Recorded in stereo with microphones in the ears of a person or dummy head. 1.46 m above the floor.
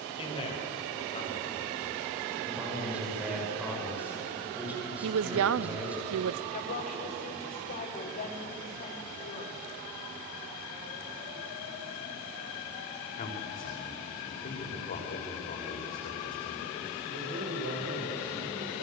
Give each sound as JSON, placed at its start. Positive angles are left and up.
{"t": 0.2, "sound": "a man speaking", "side_deg": 30, "distance_m": 6.0}
{"t": 2.5, "sound": "a man speaking", "side_deg": -10, "distance_m": 7.5}
{"t": 5.0, "sound": "a woman speaking", "side_deg": -65, "distance_m": 0.5}
{"t": 6.5, "sound": "a woman speaking", "side_deg": 45, "distance_m": 4.0}
{"t": 13.2, "sound": "a man speaking", "side_deg": 40, "distance_m": 4.5}
{"t": 17.1, "sound": "a man speaking", "side_deg": -65, "distance_m": 6.5}